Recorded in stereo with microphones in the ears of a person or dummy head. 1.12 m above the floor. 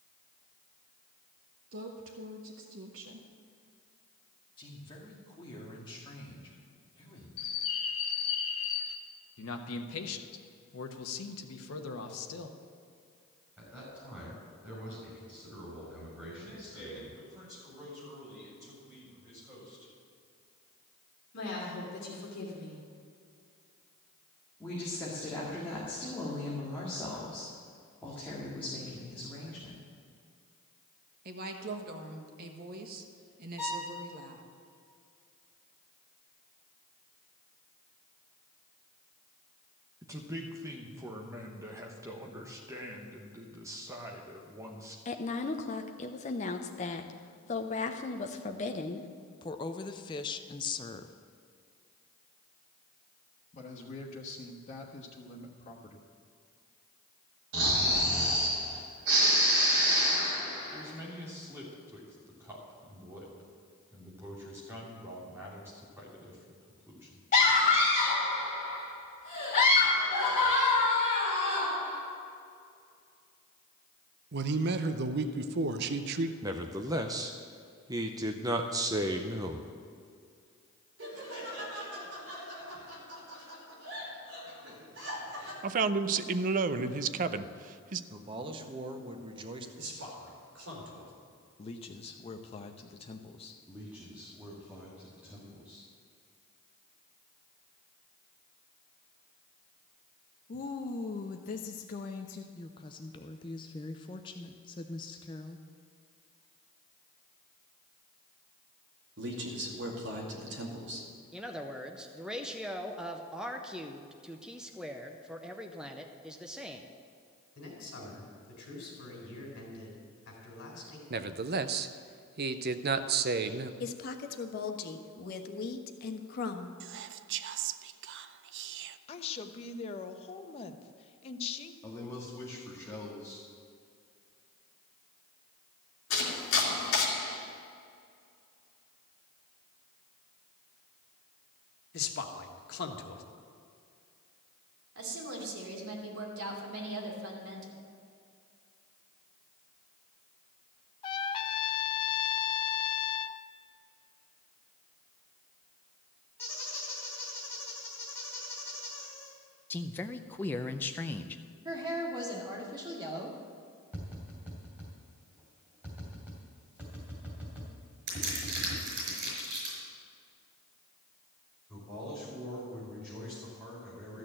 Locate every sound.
1.7 s a woman speaking: 75° right (ahead or behind), 1.1 m
4.6 s a man speaking: 25° left (ahead or behind), 2.5 m
7.4 s a bird: 70° left (ahead or behind), 1.3 m
9.4 s a man speaking: 80° left, 1.1 m
13.6 s a man speaking: 5° right (ahead or behind), 6 m
16.4 s a man speaking: 15° right (ahead or behind), 6 m
21.3 s a woman speaking: 60° left (ahead or behind), 3 m
24.6 s a woman speaking: 10° left (ahead or behind), 2 m
31.2 s a woman speaking: 55° right (ahead or behind), 1.6 m
33.6 s a violin: 15° right (ahead or behind), 5 m
40.0 s a man speaking: 15° right (ahead or behind), 1.3 m
45.0 s a woman speaking: 30° left (ahead or behind), 0.9 m
49.4 s a woman speaking: 20° left (ahead or behind), 0.6 m
53.5 s a man speaking: 40° left (ahead or behind), 1.3 m
57.5 s snoring: 65° right (ahead or behind), 4 m
60.7 s a man speaking: 15° right (ahead or behind), 3 m
67.3 s a scream: 40° left (ahead or behind), 4 m
74.3 s a man speaking: 60° right (ahead or behind), 0.8 m
76.4 s a man speaking: 20° right (ahead or behind), 0.7 m
81.0 s laughter: 60° right (ahead or behind), 4.5 m
85.6 s a man speaking: 50° right (ahead or behind), 0.7 m
88.1 s a man speaking: 30° right (ahead or behind), 1.3 m
89.8 s a man speaking: 65° right (ahead or behind), 4.5 m
91.6 s a man speaking: 30° left (ahead or behind), 0.8 m
93.7 s a man speaking: 10° right (ahead or behind), 1.9 m
100.5 s a woman speaking: 45° left (ahead or behind), 0.7 m
102.5 s a woman speaking: 20° left (ahead or behind), 0.6 m
109.2 s a man speaking: 60° right (ahead or behind), 2.5 m
111.3 s a man speaking: 5° right (ahead or behind), 0.7 m
117.5 s a man speaking: 65° left (ahead or behind), 4 m
121.1 s a man speaking: 50° right (ahead or behind), 0.6 m
123.8 s a woman speaking: 55° left (ahead or behind), 1.2 m
126.8 s whispering: 70° right (ahead or behind), 0.6 m
129.1 s a woman speaking: 35° left (ahead or behind), 0.9 m
131.8 s a man speaking: 10° left (ahead or behind), 2 m
136.1 s chopping: 60° left (ahead or behind), 2.5 m
141.9 s a man speaking: 60° left (ahead or behind), 1.5 m
144.9 s a woman speaking: 75° right (ahead or behind), 2.5 m
151.0 s a trumpet: 30° left (ahead or behind), 0.5 m
156.4 s a squeak: 15° left (ahead or behind), 3 m
159.7 s a man speaking: 10° left (ahead or behind), 0.5 m
161.7 s a woman speaking: 20° right (ahead or behind), 2 m
163.9 s tapping: 10° right (ahead or behind), 3 m
168.1 s a crack: 65° right (ahead or behind), 5.5 m
171.7 s a man speaking: 5° right (ahead or behind), 5 m